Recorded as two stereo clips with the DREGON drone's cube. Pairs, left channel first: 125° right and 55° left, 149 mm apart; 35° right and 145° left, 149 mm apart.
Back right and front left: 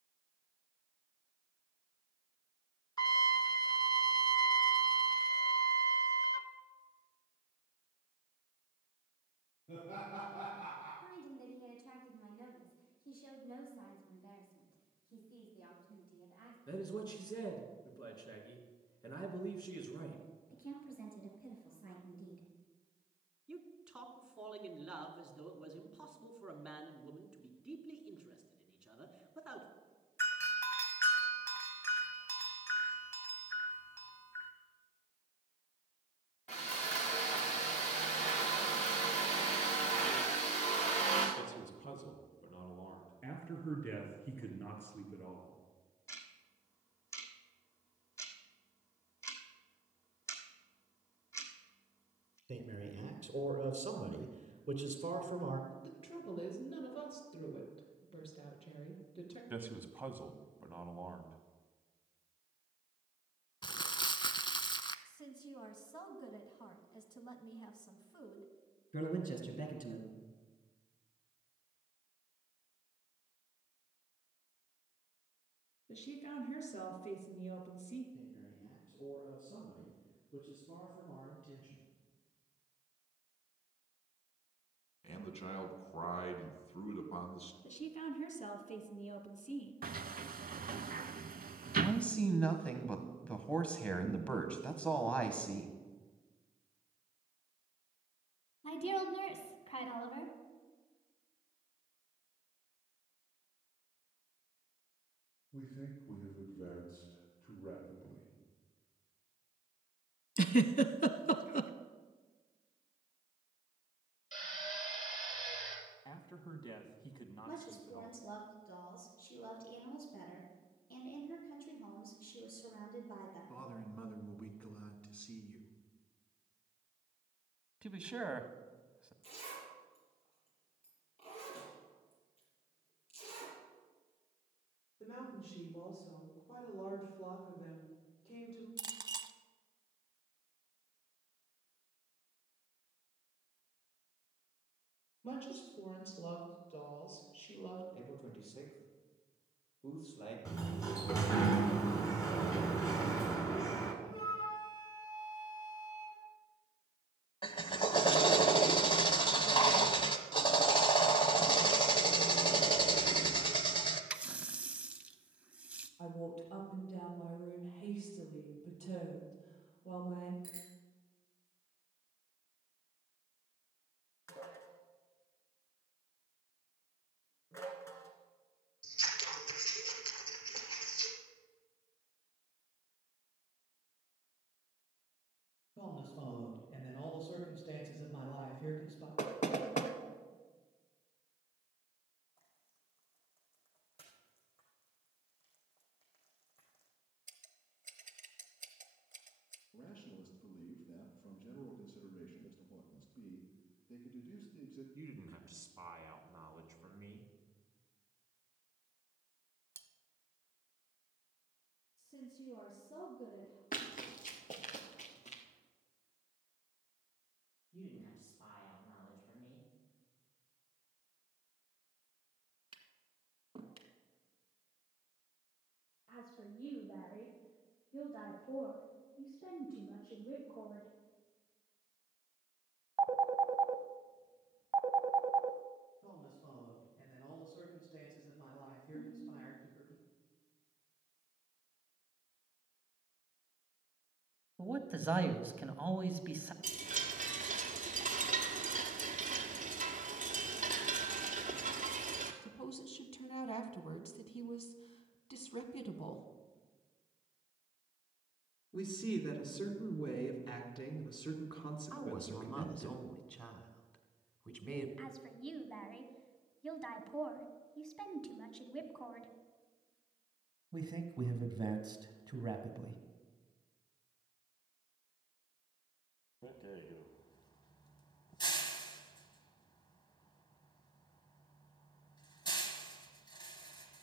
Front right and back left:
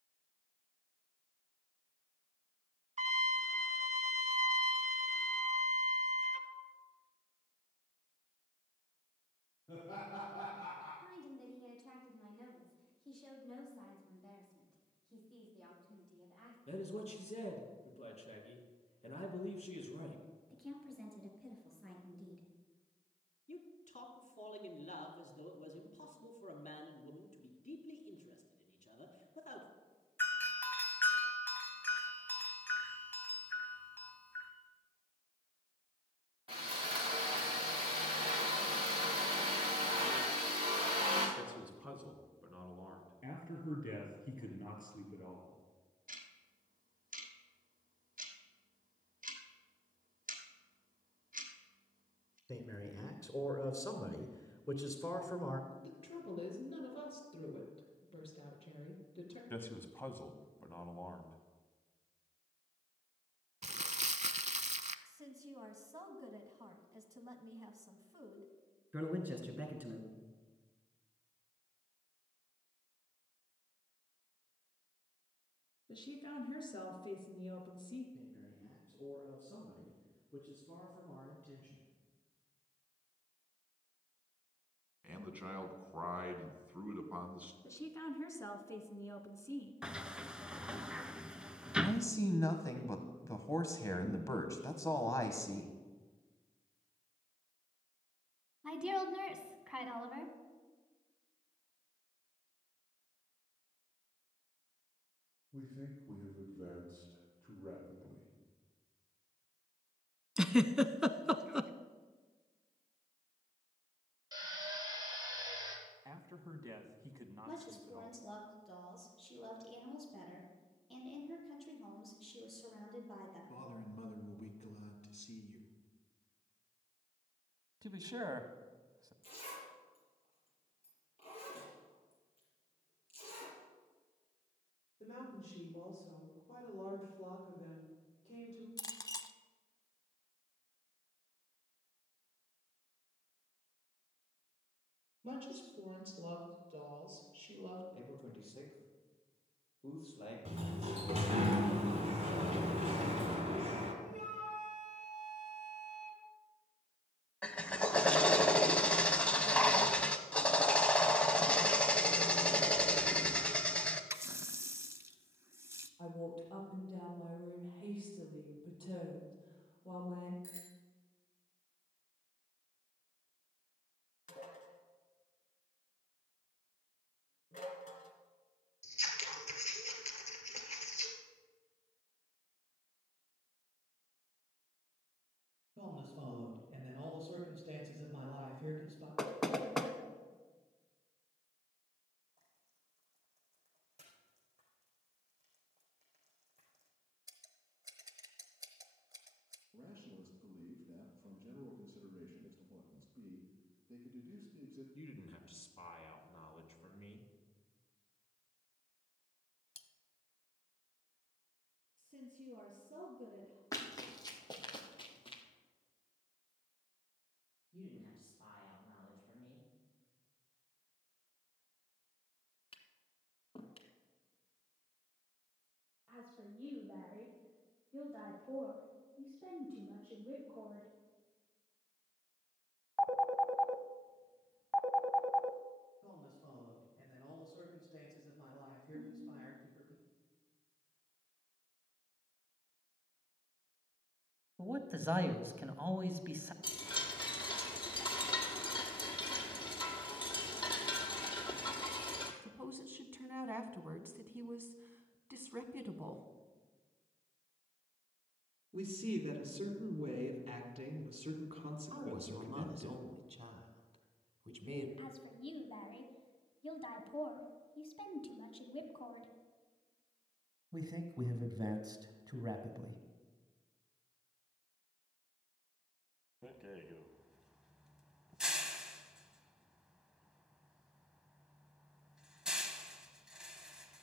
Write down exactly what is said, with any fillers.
Finding that he had attracted my notice, he showed no signs of embarrassment. He seized the opportunity of asking. That is what she said, replied Shaggy, and I believe she is right. The camp presented a pitiful sight indeed. You talk of falling in love as though it was impossible for a man and woman to be deeply interested in each other without... He was puzzled, but not alarmed. After her death, he could not sleep at all. Saint Mary acts, or of somebody, which is far from our... The trouble is, none of us threw it, burst out Jerry, determined... Yes, he was puzzled, but not alarmed. Since you are so good at heart as to let me have some food... Colonel Winchester beckoned to him. But she found herself facing the open sea. Saint Mary acts, or of somebody, which is far from our intention. And the child cried and threw it upon the... But she found herself facing the open sea. I see nothing but the horsehair in the birch. That's all I see. My dear old nurse, cried Oliver. We think we have advanced too rapidly. After her death, he could not sleep at all. Much as Florence loved dolls, she loved animals better, and in her country homes, she was surrounded by them. Father and Mother will be glad to see you. To be sure. The mountain sheep also, quite a large flock of them, came to... Much as Florence loved dolls, she loved April twenty-sixth. Booth's like... I walked up and down my room hastily and perturbed, while my... Calmness followed, and then all the circumstances of my life here conspired. Rationalists believe that, from general consideration as to what must be, they could deduce the existence... You didn't have to spy out knowledge from me. Since you are so good at... You didn't have to spy out knowledge from me. As for you, Larry, you'll die poor. You spend too much in whipcord. Calmness followed, and then all the circumstances of my life here conspired to prove. What desires can always be satisfied. Suppose it should turn out afterwards that he was disreputable. We see that a certain way of acting and a certain consequence are connected. Only child, which may... As for you, Larry, you'll die poor. You spend too much in whipcord. We think we have advanced too rapidly. There you go.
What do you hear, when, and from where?
3.0 s a trumpet: 175° left, 0.8 m
9.7 s laughter: 100° right, 4.5 m
11.0 s a woman speaking: 120° right, 7.5 m
16.7 s a man speaking: 65° right, 3 m
20.5 s a woman speaking: 125° right, 5 m
23.5 s a man speaking: 30° right, 2.5 m
30.2 s a doorbell: 85° right, 1.6 m
36.5 s sawing: 165° right, 4.5 m
41.4 s a man speaking: 135° right, 2.5 m
43.2 s a man speaking: 50° right, 4.5 m
46.1 s ticking: 165° left, 1.4 m
52.5 s a man speaking: 30° left, 2 m
55.7 s a woman speaking: 80° right, 4 m
59.5 s a man speaking: 5° left, 1.3 m
63.6 s crumpling: straight behind, 0.6 m
65.0 s a woman speaking: 165° right, 1.9 m
68.9 s a man speaking: 140° right, 2.5 m
75.9 s a woman speaking: 90° right, 3 m
78.1 s a man speaking: 110° right, 3.5 m
85.0 s a man speaking: 140° right, 2 m
87.6 s a woman speaking: 100° right, 1.9 m
89.8 s a sliding door: 60° left, 0.6 m
91.8 s a man speaking: 55° right, 1.1 m
98.6 s a woman speaking: 135° right, 1.9 m
105.5 s a man speaking: 110° right, 7.5 m
110.4 s a giggle: 130° right, 0.6 m
114.3 s a drill: 155° right, 5.5 m
116.0 s a man speaking: 160° right, 1.4 m
117.5 s a woman speaking: 125° right, 5.5 m
123.5 s a man speaking: 45° right, 2.5 m
127.8 s a man speaking: 130° left, 1.0 m
129.2 s a zipper: 80° right, 5.5 m
135.0 s a woman speaking: 75° right, 8 m
138.8 s a clink: 10° left, 0.7 m
145.2 s a woman speaking: 170° right, 5 m
147.9 s a man speaking: 80° right, 4.5 m
150.4 s a sliding door: 175° left, 2.5 m
154.0 s a flute: straight behind, 5.5 m
157.4 s a drill: 110° right, 0.9 m
164.1 s a running tap: 120° left, 0.7 m
166.0 s a woman speaking: 90° right, 6 m
170.4 s a bicycle bell: 105° right, 3 m
174.3 s dishes clattering: 55° right, 1.8 m
178.8 s scissors: 70° right, 2 m
185.8 s a man speaking: 175° right, 4.5 m
189.2 s knocking: 120° right, 1.1 m
192.4 s frying: 175° right, 4.5 m
197.3 s scissors: 80° left, 1.1 m
199.7 s a man speaking: 140° right, 5.5 m
204.9 s a man speaking: 5° right, 2 m
209.8 s cutlery clinking: 55° right, 0.8 m
212.0 s a woman speaking: 175° left, 4.5 m
213.7 s running footsteps: 100° right, 3 m; by 215.4 s 85° right, 2.5 m
217.7 s a man speaking: 85° right, 8.5 m
222.7 s tapping: 5° left, 1.5 m
226.1 s a woman speaking: 125° right, 6 m
233.0 s a phone ringing: 55° left, 0.6 m
236.0 s a man speaking: 100° right, 9 m
238.9 s a ringtone: 155° right, 5 m
244.6 s a man speaking: 105° left, 1.1 m
246.6 s a chime: 25° left, 1.8 m
252.4 s a woman speaking: 145° right, 1.4 m
258.7 s a man speaking: 175° right, 2.5 m
261.9 s a woman speaking: 155° left, 2.0 m
265.0 s a woman speaking: 40° right, 1.5 m
270.7 s a man speaking: 100° left, 1.5 m
276.4 s a rattle: 135° right, 1.0 m